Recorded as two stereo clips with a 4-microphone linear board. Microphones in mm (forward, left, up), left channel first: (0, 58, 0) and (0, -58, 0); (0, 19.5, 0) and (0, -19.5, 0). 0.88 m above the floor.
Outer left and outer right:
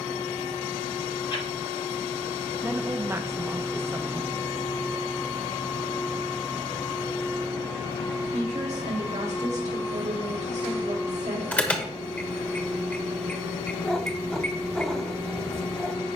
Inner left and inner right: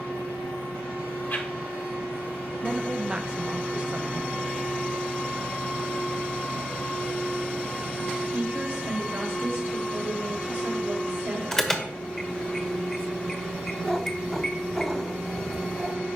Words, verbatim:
Then hold maximum for seven. Interest and the fastest to coordinate to some seven.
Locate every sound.
1.3 s a whoosh: 55° left (ahead or behind), 1.1 m
2.6 s a woman speaking: 25° right (ahead or behind), 0.8 m
8.3 s a woman speaking: 70° right (ahead or behind), 2 m
11.5 s an alarm: 10° left (ahead or behind), 1.2 m
13.8 s a cat meowing: 5° left (ahead or behind), 0.9 m